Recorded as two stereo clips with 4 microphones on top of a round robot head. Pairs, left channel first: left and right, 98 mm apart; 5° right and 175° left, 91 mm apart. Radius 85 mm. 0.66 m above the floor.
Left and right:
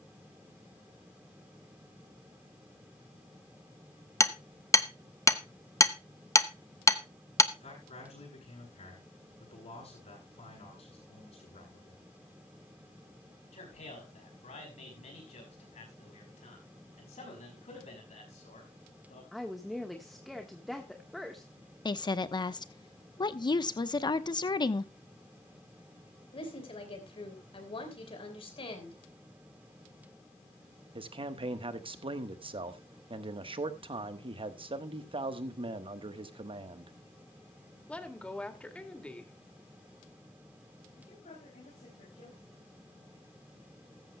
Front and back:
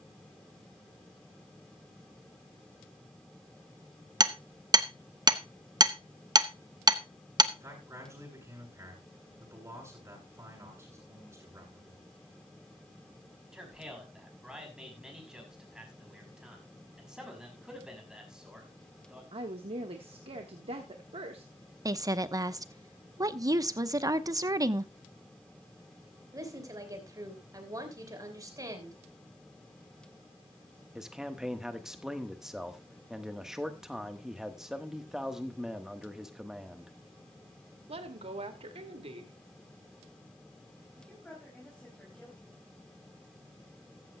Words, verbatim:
The fact gradually became apparent that the loss of that fine ox was almost irreparable. He turned pale at that, for I had made many jokes to pass the weary time, and some of them could have been of that sort, though I was nearly scared to death at first, they said at last. What use was it our deserting? Listen till I get through. I want you to understand. His campaign had explained itself, and in a short time he had seventy thousand men under his command. Let him go after Andy. Your brother innocent or guilty?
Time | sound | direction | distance
4.2 | hammering | 140° left | 1.0 m
7.5 | a man speaking | 110° left | 9.5 m
13.5 | a man speaking | 90° left | 6 m
19.3 | a woman speaking | straight behind | 1.3 m
21.9 | a woman speaking | 125° left | 0.9 m
26.3 | a woman speaking | 120° left | 4 m
30.9 | a man speaking | 105° right | 1.2 m
37.9 | a woman speaking | 170° left | 2 m
41.0 | a woman speaking | 70° left | 5 m